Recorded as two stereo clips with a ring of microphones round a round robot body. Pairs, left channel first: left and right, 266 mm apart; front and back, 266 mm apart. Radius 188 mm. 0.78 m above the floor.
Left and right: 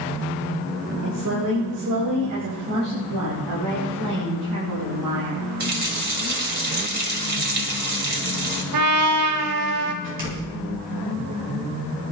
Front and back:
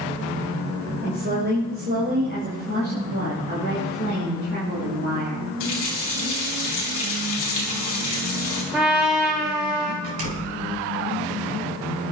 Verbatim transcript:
And slowly, slowly, as a flush of blood, a red flame trembled in the mire.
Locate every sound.
1.0 s a woman speaking: 120° right, 3.5 m; by 5.5 s 110° right, 8 m
5.6 s a running tap: 40° right, 2.5 m
8.7 s a trumpet: 95° right, 1.2 m
10.0 s a door slam: 150° right, 2.5 m